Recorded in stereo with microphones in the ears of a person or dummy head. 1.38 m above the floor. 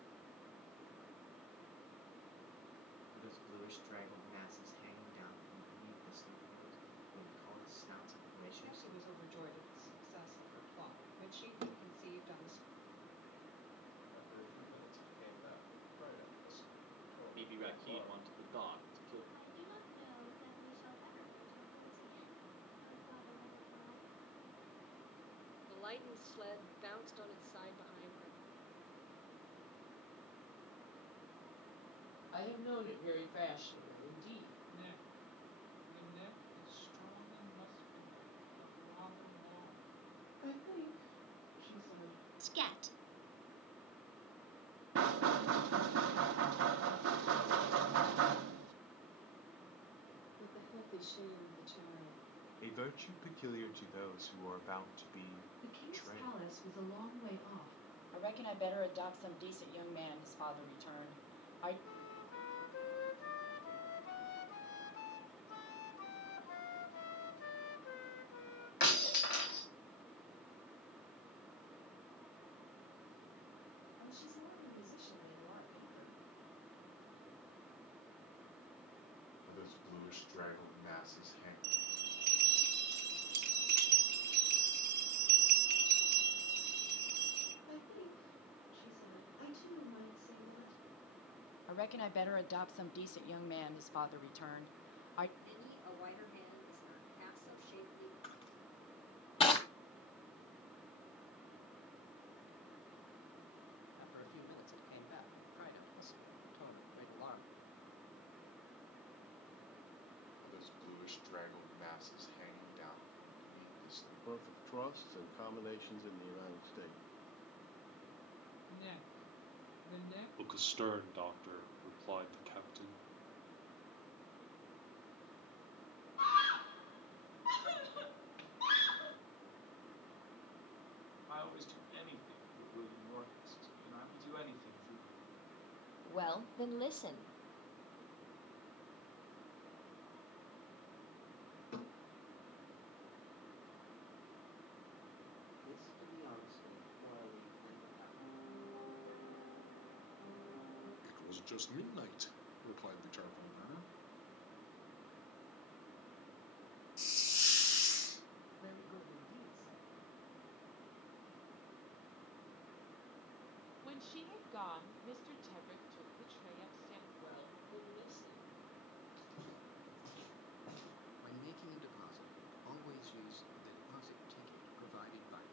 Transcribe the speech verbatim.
Those bluish draggled masses hanging down from beneath the sleeping woods, what we call the snouts of glaciers. Nancy was overjoyed at the success of her plot, which she had conceived on the spot. After a few minutes he came back, right at us. Baby Raccoon wanted the dog to kill her. I do not know that we shall ever return to the end. My father had replied. The lightened sled bounced on its side behind her. I have known it very fashionable indeed. Neck. The neck is strong and muscular, but rather long. I think, she said. Scat. With the healthy shame of the child. A virtue peculiar to those who are about to be The king's trained. Palace was a long way off. I reckon I better adopt some decent young man, his father returned. I... Well, she's more in position than you are, Peter. Those bluish draggled masses hang. I think, she said, I too might say that. I reckon I better adopt some decent young man, his father returned. I... Many a whiter hand is not half so shapely. After a few minutes it came back, cried out, whistling, in a tone of great alarm. Those bluish draggled masses hanging down beneath the sleep. Both of trusts and combinations in the United States. Neck. The neck? Look astern, Doctor, replied the captain. I always do anything for William York, Missus Bean. I will do anything for you. Well, then listen. This to be honestly, morally, and without. It was just midnight, replied the charcoal burner. Very good indeed, sir. When she had gone, Mister Tebrick took the tray upstairs. Well, then listen. When making a deposit, always use the deposit ticket provided by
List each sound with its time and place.
3.1 s a man speaking: 30° left (ahead or behind), 4.5 m
8.6 s a woman speaking: 45° left (ahead or behind), 4 m
11.6 s a thud: 40° right (ahead or behind), 0.9 m
14.1 s a man speaking: 75° left (ahead or behind), 4 m
17.4 s a man speaking: 45° right (ahead or behind), 0.8 m
19.3 s a woman speaking: 65° left (ahead or behind), 5 m
25.7 s a woman speaking: centre (ahead or behind), 1.0 m
32.3 s a woman speaking: 60° left (ahead or behind), 1.7 m
34.7 s a woman speaking: 55° left (ahead or behind), 5 m
40.4 s a woman speaking: 60° left (ahead or behind), 2.5 m
42.4 s a woman speaking: 70° right (ahead or behind), 1.2 m
45.0 s knocking: 65° right (ahead or behind), 0.7 m
50.4 s a woman speaking: 30° left (ahead or behind), 2.5 m
52.6 s a man speaking: 20° left (ahead or behind), 0.7 m
55.6 s a woman speaking: 25° left (ahead or behind), 3 m
58.1 s a woman speaking: 30° left (ahead or behind), 1.3 m
61.9 s a flute: 70° left (ahead or behind), 0.7 m
68.8 s breaking glass: 50° left (ahead or behind), 4 m
74.0 s a woman speaking: 85° left, 2.0 m
79.5 s a man speaking: 45° left (ahead or behind), 3 m
81.6 s a bell: 50° right (ahead or behind), 0.9 m
87.7 s a woman speaking: 75° left (ahead or behind), 3 m
91.7 s a woman speaking: 65° left (ahead or behind), 0.5 m
95.4 s a woman speaking: 65° left (ahead or behind), 6 m
98.2 s crushing: 30° left (ahead or behind), 1.9 m
104.0 s a man speaking: 75° left (ahead or behind), 0.8 m
110.4 s a man speaking: 30° left (ahead or behind), 1.5 m
114.2 s a man speaking: 20° left (ahead or behind), 0.7 m
118.7 s a woman speaking: 55° left (ahead or behind), 0.8 m
120.4 s a man speaking: 25° right (ahead or behind), 0.7 m
126.2 s a scream: 50° left (ahead or behind), 1.1 m
131.3 s a man speaking: 60° left (ahead or behind), 5.5 m
136.1 s a woman speaking: 25° left (ahead or behind), 0.7 m
141.7 s a thud: 45° left (ahead or behind), 4.5 m
145.6 s a man speaking: 45° left (ahead or behind), 1.6 m
148.2 s a piano: 60° left (ahead or behind), 5.5 m
151.0 s a man speaking: 60° left (ahead or behind), 0.9 m
157.0 s a hiss: 80° left, 1.8 m
158.6 s a man speaking: 20° left (ahead or behind), 0.7 m
163.8 s a woman speaking: centre (ahead or behind), 0.7 m
167.1 s a woman speaking: 40° left (ahead or behind), 4 m
169.2 s footsteps: 30° left (ahead or behind), 5 m
171.2 s a man speaking: 80° left, 0.9 m